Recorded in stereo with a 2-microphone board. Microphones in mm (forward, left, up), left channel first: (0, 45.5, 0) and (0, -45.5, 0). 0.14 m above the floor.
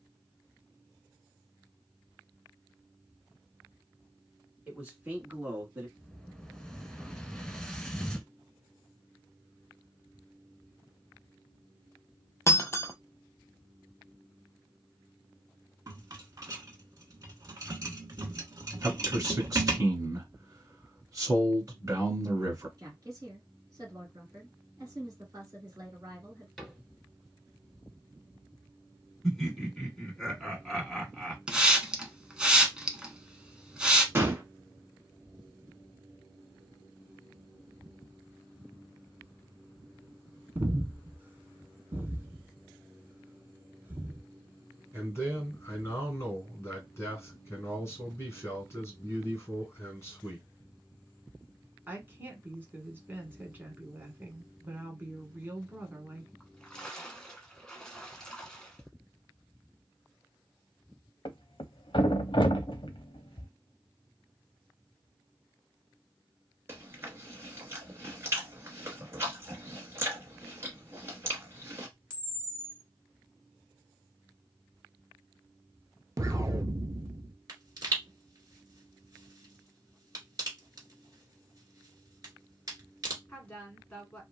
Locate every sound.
4.7 s a man speaking: 15° right (ahead or behind), 1.6 m; by 5.9 s 25° right (ahead or behind), 1.3 m
6.0 s an explosion: 5° left (ahead or behind), 0.8 m
12.5 s breaking glass: 30° left (ahead or behind), 0.5 m
15.9 s a rattle: 40° right (ahead or behind), 0.9 m
18.8 s a man speaking: 35° right (ahead or behind), 1.9 m
22.8 s a woman speaking: 40° right (ahead or behind), 2 m
26.6 s a cupboard door: 10° left (ahead or behind), 1.7 m
29.2 s laughter: 5° left (ahead or behind), 1.0 m
31.5 s a hiss: 10° right (ahead or behind), 0.7 m
34.1 s a gunshot: 30° right (ahead or behind), 1.2 m
40.5 s breathing: 20° right (ahead or behind), 0.6 m
44.9 s a man speaking: 30° left (ahead or behind), 1.7 m
51.9 s a woman speaking: 25° right (ahead or behind), 1.1 m
56.4 s a splash: 10° left (ahead or behind), 0.9 m
61.2 s a thud: 80° left, 0.7 m
66.7 s chewing: 30° right (ahead or behind), 1.6 m
72.1 s a camera shutter: 25° right (ahead or behind), 1.1 m
76.2 s an explosion: 40° right (ahead or behind), 0.5 m
77.5 s a pop: 45° right (ahead or behind), 1.4 m
83.3 s a woman speaking: 15° left (ahead or behind), 1.3 m